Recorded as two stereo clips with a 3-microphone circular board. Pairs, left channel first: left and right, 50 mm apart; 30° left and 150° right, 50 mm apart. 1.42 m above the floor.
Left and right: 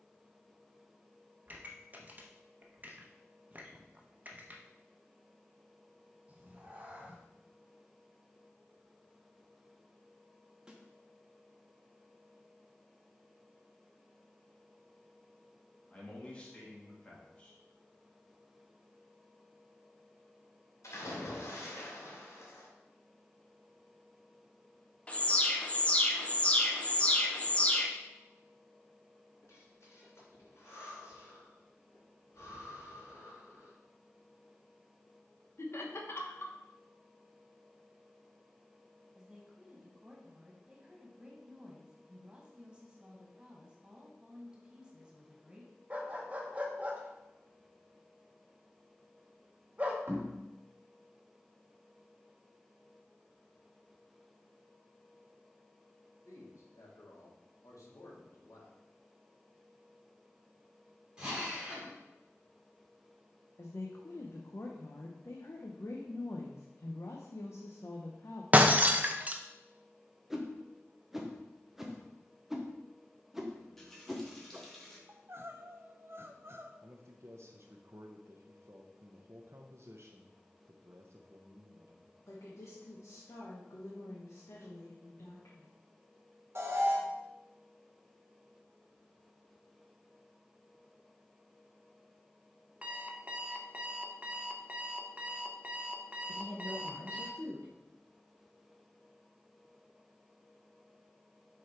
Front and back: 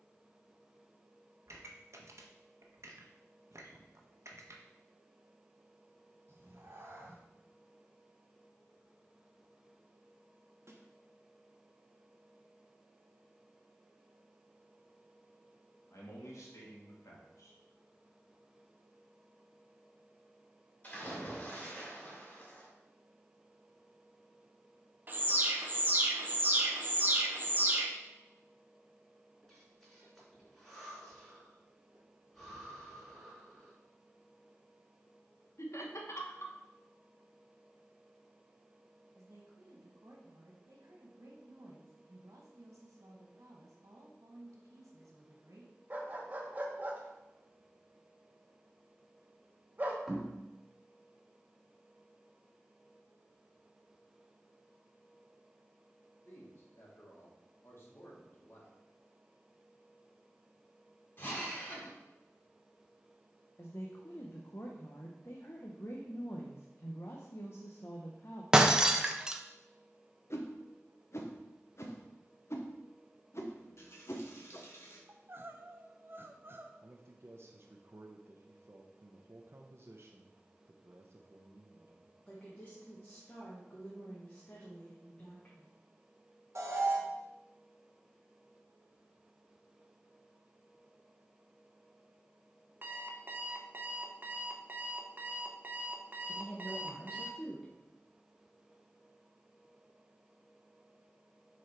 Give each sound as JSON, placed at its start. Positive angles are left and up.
{"t": 1.5, "sound": "a pop", "azimuth_deg": -145, "distance_m": 0.9}
{"t": 6.3, "sound": "a cat meowing", "azimuth_deg": -150, "distance_m": 1.8}
{"t": 10.7, "sound": "a snare drum", "azimuth_deg": -165, "distance_m": 1.2}
{"t": 15.9, "sound": "a man speaking", "azimuth_deg": 20, "distance_m": 1.9}
{"t": 20.8, "sound": "a splash", "azimuth_deg": 85, "distance_m": 2.5}
{"t": 25.1, "sound": "an alarm", "azimuth_deg": 155, "distance_m": 0.8}
{"t": 29.4, "sound": "breathing", "azimuth_deg": 115, "distance_m": 3.0}
{"t": 35.6, "sound": "laughter", "azimuth_deg": 55, "distance_m": 1.1}
{"t": 39.1, "sound": "a woman speaking", "azimuth_deg": -165, "distance_m": 1.7}
{"t": 45.9, "sound": "a dog barking", "azimuth_deg": -130, "distance_m": 0.9}
{"t": 50.1, "sound": "knocking", "azimuth_deg": -60, "distance_m": 3.0}
{"t": 56.2, "sound": "a man speaking", "azimuth_deg": 70, "distance_m": 1.9}
{"t": 61.2, "sound": "a drill", "azimuth_deg": -15, "distance_m": 2.0}
{"t": 63.6, "sound": "a woman speaking", "azimuth_deg": 65, "distance_m": 0.7}
{"t": 68.5, "sound": "breaking glass", "azimuth_deg": -85, "distance_m": 0.5}
{"t": 70.3, "sound": "a whoosh", "azimuth_deg": -5, "distance_m": 0.8}
{"t": 73.6, "sound": "a running tap", "azimuth_deg": 5, "distance_m": 1.3}
{"t": 75.1, "sound": "crying", "azimuth_deg": -115, "distance_m": 0.6}
{"t": 76.8, "sound": "a man speaking", "azimuth_deg": -115, "distance_m": 0.6}
{"t": 82.3, "sound": "a woman speaking", "azimuth_deg": 95, "distance_m": 1.4}
{"t": 86.5, "sound": "an alarm", "azimuth_deg": -125, "distance_m": 1.2}
{"t": 92.8, "sound": "an alarm clock", "azimuth_deg": -140, "distance_m": 0.7}
{"t": 96.3, "sound": "a woman speaking", "azimuth_deg": -70, "distance_m": 0.9}